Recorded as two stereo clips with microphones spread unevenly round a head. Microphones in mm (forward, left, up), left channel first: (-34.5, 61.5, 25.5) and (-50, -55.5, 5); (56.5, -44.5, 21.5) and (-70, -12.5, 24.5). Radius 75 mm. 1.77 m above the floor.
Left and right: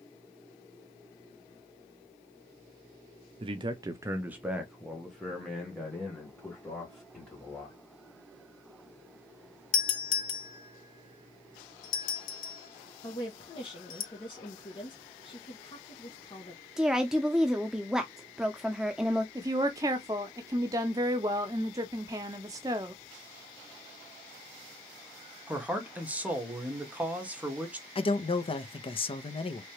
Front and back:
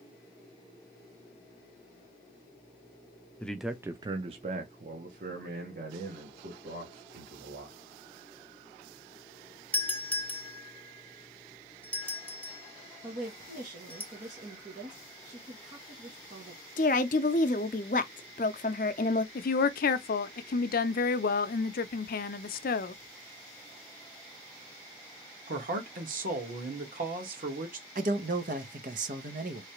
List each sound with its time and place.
3.4 s a man speaking: 90° right, 0.5 m; by 7.8 s 155° left, 2.5 m
9.7 s a doorbell: 65° left, 0.8 m
13.0 s a woman speaking: 125° left, 1.1 m
16.8 s a woman speaking: 5° right, 0.5 m
19.4 s a woman speaking: 30° right, 0.5 m
25.5 s a man speaking: 175° right, 1.4 m
27.9 s a man speaking: 125° left, 0.8 m